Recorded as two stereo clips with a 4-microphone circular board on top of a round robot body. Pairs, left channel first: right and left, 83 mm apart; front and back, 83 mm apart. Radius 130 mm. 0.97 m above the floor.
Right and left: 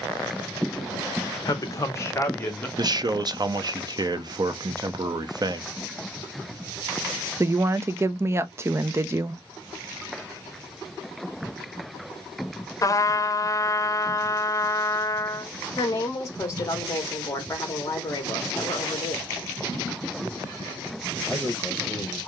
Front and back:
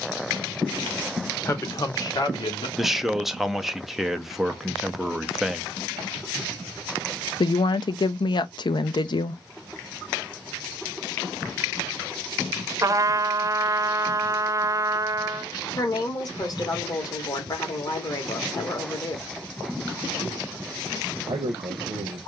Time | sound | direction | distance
1.4 | a man speaking | 55° right | 1.1 m
2.8 | a man speaking | 95° left | 0.8 m
7.4 | a woman speaking | 30° left | 0.5 m
12.8 | a trumpet | 135° right | 0.6 m
15.8 | a woman speaking | 40° right | 1.6 m
21.2 | a man speaking | 175° right | 0.7 m